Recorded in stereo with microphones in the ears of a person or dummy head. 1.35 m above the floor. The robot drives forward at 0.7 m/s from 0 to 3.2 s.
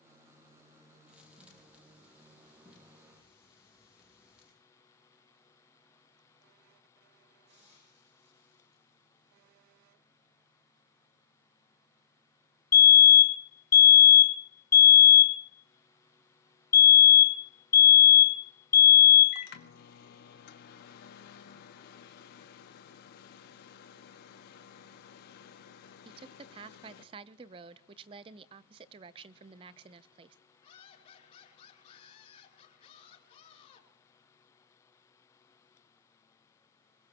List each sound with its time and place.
1.1 s a thud: 5° right (ahead or behind), 3.5 m
7.5 s a hiss: 35° right (ahead or behind), 8 m
12.7 s a fire alarm: 15° left (ahead or behind), 1.2 m
19.3 s a microwave: 60° left (ahead or behind), 1.4 m
26.1 s a woman speaking: 30° right (ahead or behind), 0.5 m
30.6 s laughter: 35° left (ahead or behind), 3.5 m